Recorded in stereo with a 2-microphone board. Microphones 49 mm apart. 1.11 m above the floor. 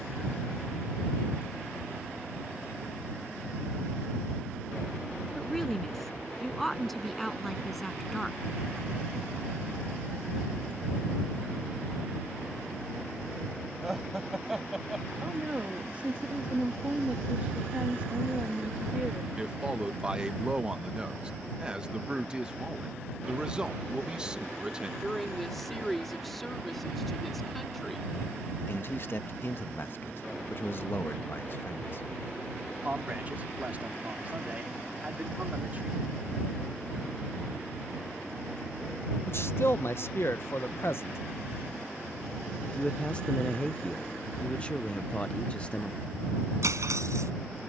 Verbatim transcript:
But really, miss, you oughtn't to be out like this after dark. Oh no, since it was an employment which depends only on me to do. If followed by a blow on the nose, as the brute is falling, the result will be super attention. During this series of services to his country. And he stepped into the basket, which was lowered by his friends. Palm branches, blessed on Palm Sunday, had been hung on the tree. Which stilled my spirit for the present. If you had passed them in a hay field, you would surely have caught each a stem of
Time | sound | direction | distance
5.3 | a woman speaking | 5° left (ahead or behind) | ?
13.8 | laughter | 5° right (ahead or behind) | ?
15.2 | a woman speaking | 30° right (ahead or behind) | ?
19.4 | a man speaking | 15° right (ahead or behind) | ?
25.0 | a woman speaking | 5° left (ahead or behind) | ?
28.7 | a man speaking | 50° left (ahead or behind) | ?
32.8 | a man speaking | 35° right (ahead or behind) | ?
39.3 | a man speaking | 55° left (ahead or behind) | ?
42.7 | a man speaking | 25° left (ahead or behind) | ?
46.6 | cutlery clinking | 80° right | ?